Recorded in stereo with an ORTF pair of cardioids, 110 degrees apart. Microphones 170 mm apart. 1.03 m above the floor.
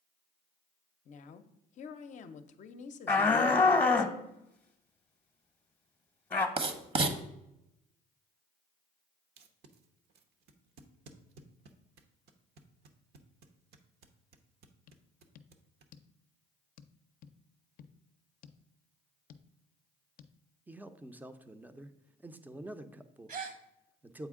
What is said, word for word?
Now, here I am with three nieces. He helped himself to another and still another cupful until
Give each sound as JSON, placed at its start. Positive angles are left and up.
{"t": 1.1, "sound": "a woman speaking", "azimuth_deg": 50, "distance_m": 0.6}
{"t": 3.1, "sound": "a shout", "azimuth_deg": 20, "distance_m": 0.8}
{"t": 6.6, "sound": "writing", "azimuth_deg": -35, "distance_m": 0.8}
{"t": 9.4, "sound": "tape being pulled", "azimuth_deg": -70, "distance_m": 0.8}
{"t": 14.9, "sound": "tapping", "azimuth_deg": 55, "distance_m": 0.5}
{"t": 20.7, "sound": "a man speaking", "azimuth_deg": -10, "distance_m": 0.5}
{"t": 23.3, "sound": "a gasp", "azimuth_deg": -55, "distance_m": 1.0}